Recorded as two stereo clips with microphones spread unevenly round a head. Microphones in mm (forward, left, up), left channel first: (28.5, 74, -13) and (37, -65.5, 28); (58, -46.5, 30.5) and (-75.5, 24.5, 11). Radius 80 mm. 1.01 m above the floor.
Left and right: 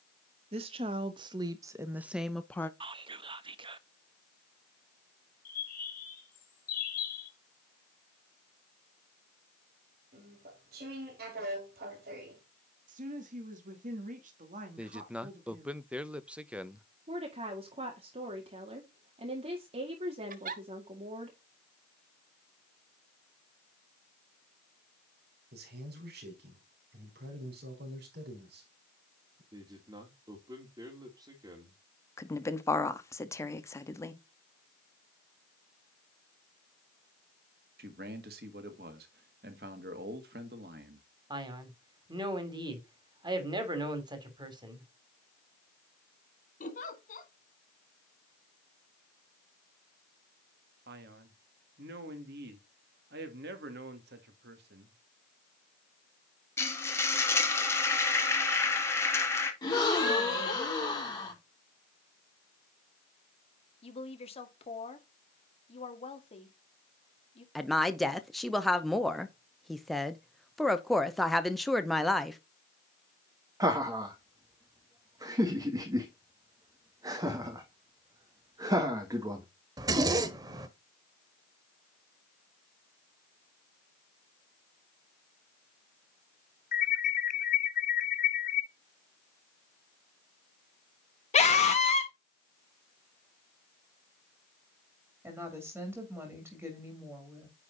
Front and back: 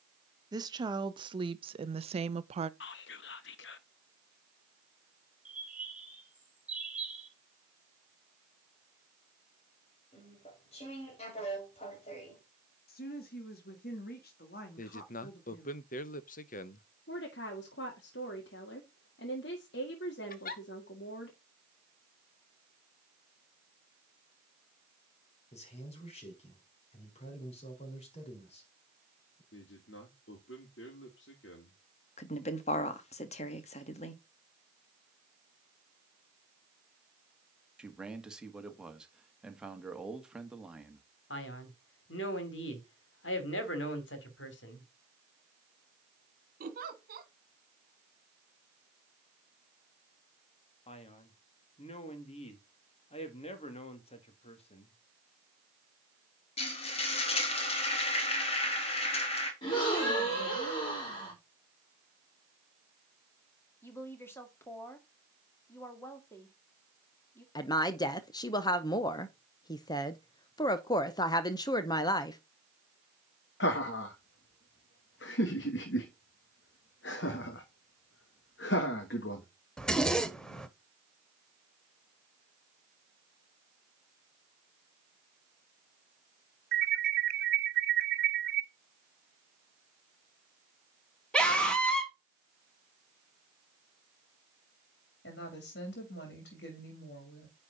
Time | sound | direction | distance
0.5 | a woman speaking | 145° right | 1.4 m
2.8 | whispering | 30° right | 1.1 m
5.5 | a bird | 70° left | 2.5 m
10.1 | chewing | 75° right | 3.5 m
12.9 | a woman speaking | 55° right | 1.5 m
14.8 | a man speaking | 5° left | 0.8 m
17.1 | a woman speaking | 40° right | 1.9 m
20.3 | a giggle | 60° right | 1.0 m
25.5 | a man speaking | 80° right | 4 m
29.5 | a man speaking | 20° right | 2 m
32.2 | a woman speaking | 25° left | 1.3 m
37.8 | a man speaking | 125° right | 1.8 m
41.3 | a man speaking | 25° right | 2.5 m
46.6 | a giggle | 125° left | 1.5 m
50.9 | a man speaking | 80° right | 2.0 m
56.6 | frying | 30° left | 2 m
59.6 | a gasp | 35° left | 4.5 m
63.8 | a woman speaking | 50° left | 1.9 m
67.5 | a woman speaking | 30° left | 0.8 m
73.6 | laughter | 15° right | 1.4 m
79.8 | a zipper | 100° right | 0.9 m
86.7 | an alarm | 130° left | 1.4 m
91.3 | a scream | 60° left | 3 m
95.2 | a woman speaking | 5° right | 3 m